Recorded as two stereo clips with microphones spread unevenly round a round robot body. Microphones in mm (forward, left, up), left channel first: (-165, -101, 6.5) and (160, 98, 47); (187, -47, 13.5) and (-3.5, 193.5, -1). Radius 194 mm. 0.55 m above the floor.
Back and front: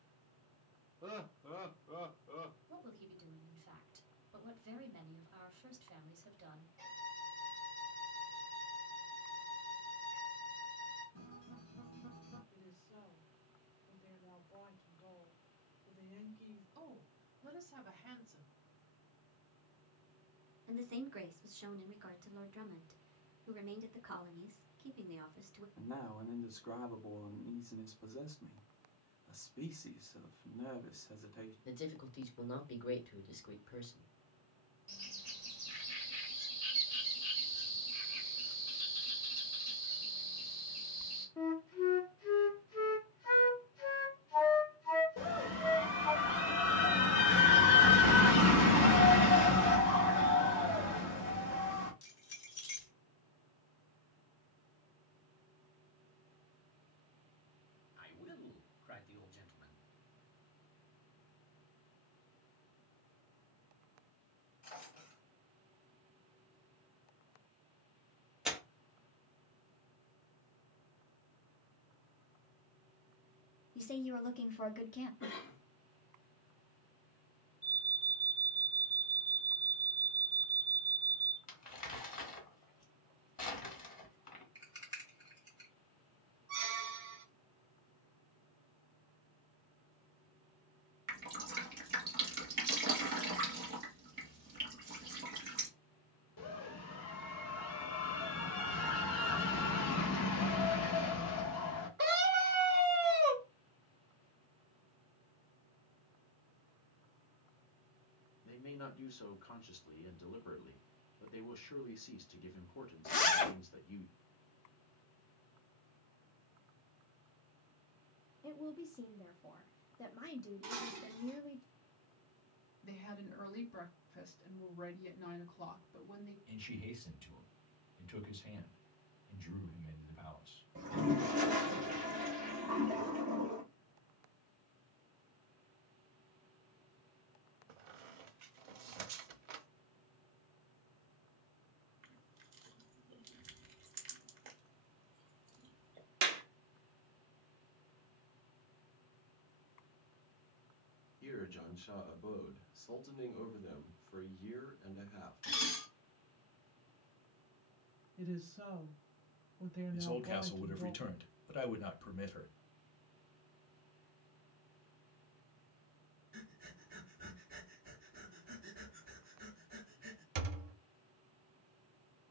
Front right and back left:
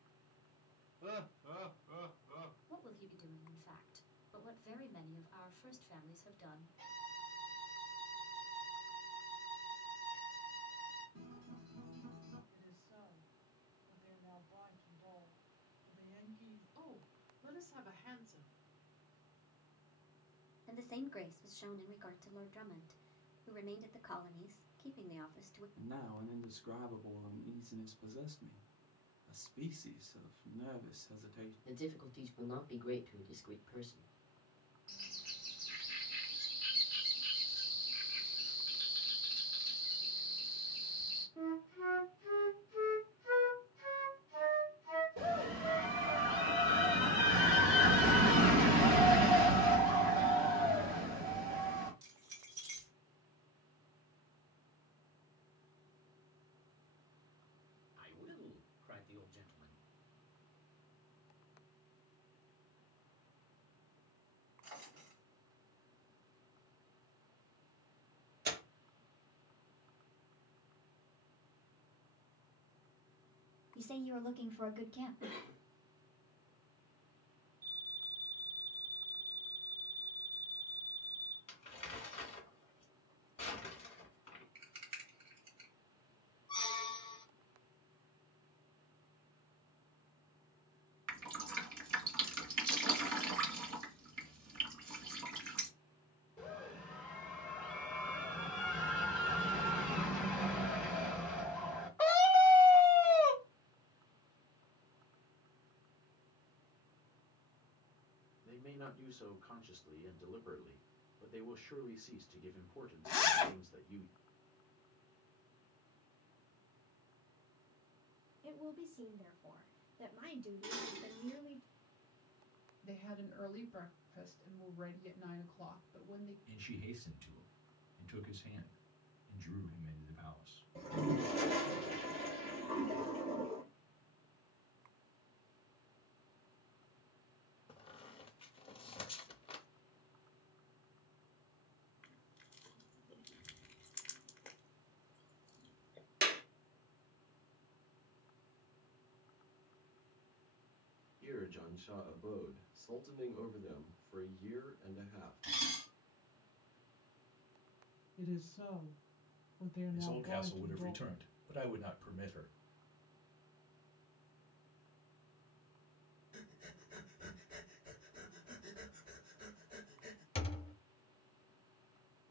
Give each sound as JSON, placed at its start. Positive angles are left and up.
{"t": 1.0, "sound": "laughter", "azimuth_deg": 110, "distance_m": 0.7}
{"t": 2.7, "sound": "a woman speaking", "azimuth_deg": 15, "distance_m": 1.4}
{"t": 6.8, "sound": "a violin", "azimuth_deg": 115, "distance_m": 2.0}
{"t": 11.2, "sound": "a guitar", "azimuth_deg": 135, "distance_m": 1.8}
{"t": 12.5, "sound": "a woman speaking", "azimuth_deg": 140, "distance_m": 1.7}
{"t": 16.8, "sound": "a woman speaking", "azimuth_deg": 90, "distance_m": 1.5}
{"t": 20.7, "sound": "a woman speaking", "azimuth_deg": 25, "distance_m": 1.0}
{"t": 25.8, "sound": "a man speaking", "azimuth_deg": 140, "distance_m": 1.4}
{"t": 31.6, "sound": "a man speaking", "azimuth_deg": -125, "distance_m": 1.0}
{"t": 34.9, "sound": "a bird", "azimuth_deg": 105, "distance_m": 1.7}
{"t": 41.4, "sound": "a flute", "azimuth_deg": 170, "distance_m": 0.9}
{"t": 45.2, "sound": "a scream", "azimuth_deg": 160, "distance_m": 1.3}
{"t": 52.0, "sound": "keys jangling", "azimuth_deg": 160, "distance_m": 1.5}
{"t": 58.0, "sound": "a man speaking", "azimuth_deg": 170, "distance_m": 1.3}
{"t": 64.6, "sound": "a drawer", "azimuth_deg": 140, "distance_m": 1.8}
{"t": 68.5, "sound": "tearing paper", "azimuth_deg": 130, "distance_m": 0.7}
{"t": 73.8, "sound": "a woman speaking", "azimuth_deg": 175, "distance_m": 0.9}
{"t": 75.2, "sound": "a cough", "azimuth_deg": 180, "distance_m": 0.9}
{"t": 77.6, "sound": "an alarm", "azimuth_deg": 105, "distance_m": 2.5}
{"t": 81.5, "sound": "crumpling", "azimuth_deg": -110, "distance_m": 1.4}
{"t": 84.5, "sound": "a rattle", "azimuth_deg": 115, "distance_m": 1.6}
{"t": 86.5, "sound": "a squeak", "azimuth_deg": 25, "distance_m": 0.6}
{"t": 91.1, "sound": "dripping", "azimuth_deg": 100, "distance_m": 1.5}
{"t": 96.4, "sound": "a scream", "azimuth_deg": -140, "distance_m": 1.0}
{"t": 102.0, "sound": "a scream", "azimuth_deg": 30, "distance_m": 1.2}
{"t": 108.4, "sound": "a man speaking", "azimuth_deg": -155, "distance_m": 0.9}
{"t": 113.0, "sound": "a zipper", "azimuth_deg": -80, "distance_m": 0.6}
{"t": 118.4, "sound": "a woman speaking", "azimuth_deg": 160, "distance_m": 0.6}
{"t": 120.6, "sound": "dishes clattering", "azimuth_deg": 85, "distance_m": 0.9}
{"t": 122.8, "sound": "a woman speaking", "azimuth_deg": -110, "distance_m": 1.4}
{"t": 126.5, "sound": "a man speaking", "azimuth_deg": 135, "distance_m": 1.9}
{"t": 130.8, "sound": "a toilet flushing", "azimuth_deg": 90, "distance_m": 1.1}
{"t": 137.7, "sound": "a squeak", "azimuth_deg": 25, "distance_m": 0.5}
{"t": 142.0, "sound": "crushing", "azimuth_deg": 35, "distance_m": 0.9}
{"t": 146.2, "sound": "a clap", "azimuth_deg": 75, "distance_m": 0.9}
{"t": 151.2, "sound": "a man speaking", "azimuth_deg": -160, "distance_m": 1.2}
{"t": 155.4, "sound": "dishes clattering", "azimuth_deg": 165, "distance_m": 1.5}
{"t": 158.2, "sound": "a woman speaking", "azimuth_deg": -20, "distance_m": 1.2}
{"t": 159.9, "sound": "a man speaking", "azimuth_deg": -160, "distance_m": 1.0}
{"t": 166.3, "sound": "breathing", "azimuth_deg": 90, "distance_m": 1.2}
{"t": 170.3, "sound": "a thud", "azimuth_deg": 20, "distance_m": 0.6}